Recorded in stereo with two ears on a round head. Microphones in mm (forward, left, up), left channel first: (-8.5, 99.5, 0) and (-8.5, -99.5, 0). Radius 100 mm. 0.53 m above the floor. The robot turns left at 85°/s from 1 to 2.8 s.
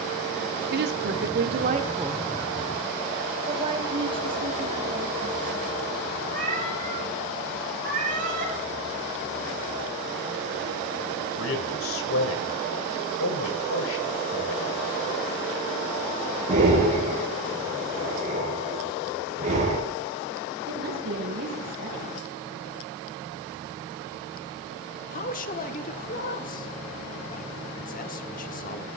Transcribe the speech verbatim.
It is perfectly delightful. The white makes you sleepy already. Really sweating. Only partially functional. You must be an easy study. How shall I get across? My friend says so, she saw me.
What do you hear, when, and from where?
0.7 s a woman speaking: 70° right, 1.5 m; by 2.2 s 175° right, 1.5 m
3.5 s a woman speaking: 25° right (ahead or behind), 3 m
6.3 s a cat meowing: 45° right (ahead or behind), 8.5 m
11.4 s a man speaking: 65° left (ahead or behind), 2.0 m
16.5 s breathing: 35° right (ahead or behind), 4 m
20.7 s a woman speaking: 40° right (ahead or behind), 7.5 m
25.1 s a man speaking: 40° left (ahead or behind), 1.1 m